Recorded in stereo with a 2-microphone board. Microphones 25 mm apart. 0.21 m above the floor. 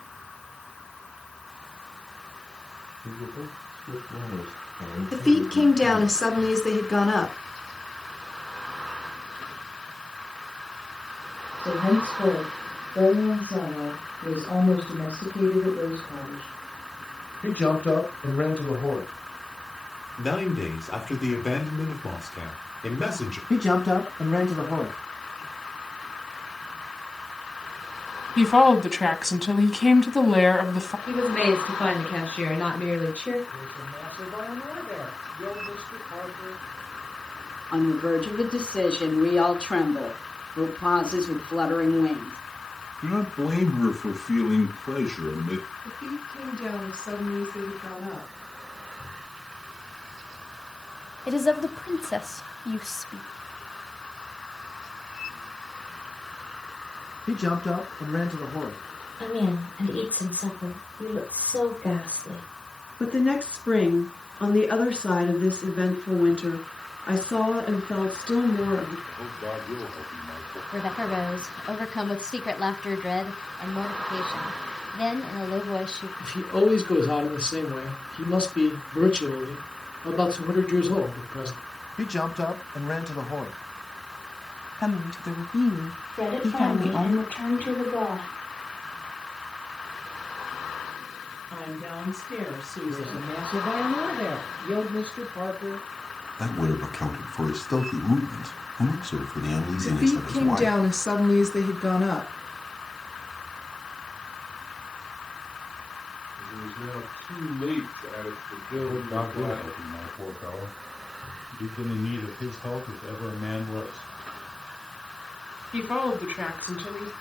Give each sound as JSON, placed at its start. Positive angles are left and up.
{"t": 3.0, "sound": "a man speaking", "side_deg": 50, "distance_m": 7.5}
{"t": 5.1, "sound": "a woman speaking", "side_deg": 30, "distance_m": 3.0}
{"t": 11.6, "sound": "a woman speaking", "side_deg": 70, "distance_m": 5.0}
{"t": 17.4, "sound": "a man speaking", "side_deg": 70, "distance_m": 4.5}
{"t": 20.2, "sound": "a man speaking", "side_deg": -5, "distance_m": 5.0}
{"t": 23.5, "sound": "a man speaking", "side_deg": -25, "distance_m": 1.8}
{"t": 28.4, "sound": "a woman speaking", "side_deg": 5, "distance_m": 1.6}
{"t": 31.1, "sound": "a woman speaking", "side_deg": 70, "distance_m": 4.5}
{"t": 33.5, "sound": "a man speaking", "side_deg": 55, "distance_m": 7.5}
{"t": 37.7, "sound": "a woman speaking", "side_deg": 50, "distance_m": 3.0}
{"t": 43.0, "sound": "a man speaking", "side_deg": 40, "distance_m": 2.0}
{"t": 45.8, "sound": "a woman speaking", "side_deg": 45, "distance_m": 5.5}
{"t": 51.3, "sound": "a woman speaking", "side_deg": -10, "distance_m": 1.0}
{"t": 57.3, "sound": "a man speaking", "side_deg": 35, "distance_m": 2.0}
{"t": 59.2, "sound": "a woman speaking", "side_deg": 75, "distance_m": 6.5}
{"t": 63.0, "sound": "a woman speaking", "side_deg": 45, "distance_m": 2.5}
{"t": 69.0, "sound": "a man speaking", "side_deg": -75, "distance_m": 5.0}
{"t": 70.7, "sound": "a woman speaking", "side_deg": -35, "distance_m": 1.3}
{"t": 76.2, "sound": "a man speaking", "side_deg": 40, "distance_m": 2.5}
{"t": 82.0, "sound": "a man speaking", "side_deg": 25, "distance_m": 1.3}
{"t": 84.8, "sound": "a woman speaking", "side_deg": 25, "distance_m": 1.4}
{"t": 86.2, "sound": "a woman speaking", "side_deg": 75, "distance_m": 7.0}
{"t": 91.5, "sound": "a woman speaking", "side_deg": 25, "distance_m": 4.5}
{"t": 92.9, "sound": "a man speaking", "side_deg": -50, "distance_m": 3.0}
{"t": 96.4, "sound": "a man speaking", "side_deg": -25, "distance_m": 1.8}
{"t": 99.8, "sound": "a woman speaking", "side_deg": 20, "distance_m": 3.0}
{"t": 106.4, "sound": "a man speaking", "side_deg": 65, "distance_m": 6.0}
{"t": 108.8, "sound": "a man speaking", "side_deg": -35, "distance_m": 7.0}
{"t": 115.7, "sound": "a woman speaking", "side_deg": -65, "distance_m": 4.0}